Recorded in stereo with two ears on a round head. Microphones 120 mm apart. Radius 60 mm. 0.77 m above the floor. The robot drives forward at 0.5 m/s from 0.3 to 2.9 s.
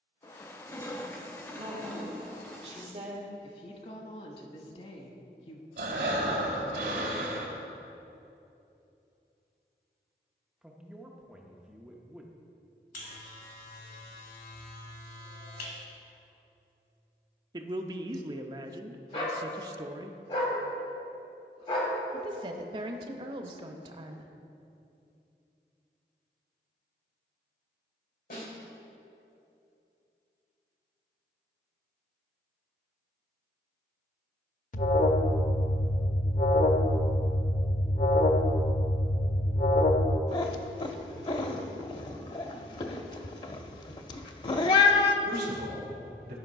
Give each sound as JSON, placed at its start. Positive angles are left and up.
{"t": 0.2, "sound": "crushing", "side_deg": 25, "distance_m": 0.5}
{"t": 1.6, "sound": "a woman speaking", "side_deg": -50, "distance_m": 2.0}
{"t": 3.4, "sound": "a woman speaking", "side_deg": 40, "distance_m": 1.0}
{"t": 5.8, "sound": "breathing", "side_deg": -80, "distance_m": 2.0}
{"t": 10.6, "sound": "a man speaking", "side_deg": -5, "distance_m": 0.7}
{"t": 12.9, "sound": "a buzzer", "side_deg": 65, "distance_m": 2.0}
{"t": 17.5, "sound": "a man speaking", "side_deg": -30, "distance_m": 0.5}
{"t": 19.1, "sound": "a dog barking", "side_deg": 40, "distance_m": 1.9}
{"t": 22.1, "sound": "a woman speaking", "side_deg": -35, "distance_m": 0.7}
{"t": 28.3, "sound": "a snare drum", "side_deg": 75, "distance_m": 3.0}
{"t": 34.7, "sound": "an alarm", "side_deg": 60, "distance_m": 0.6}
{"t": 40.3, "sound": "a cat meowing", "side_deg": 35, "distance_m": 0.6}
{"t": 45.2, "sound": "a man speaking", "side_deg": -70, "distance_m": 1.6}